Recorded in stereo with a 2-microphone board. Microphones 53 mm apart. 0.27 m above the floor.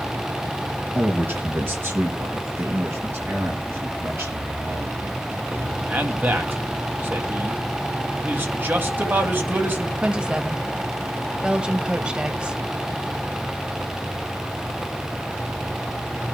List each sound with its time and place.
0.9 s a man speaking: 45° right (ahead or behind), 3.5 m; by 5.8 s 55° right (ahead or behind), 8 m
5.9 s a man speaking: 40° right (ahead or behind), 1.9 m
10.0 s a woman speaking: 20° right (ahead or behind), 1.0 m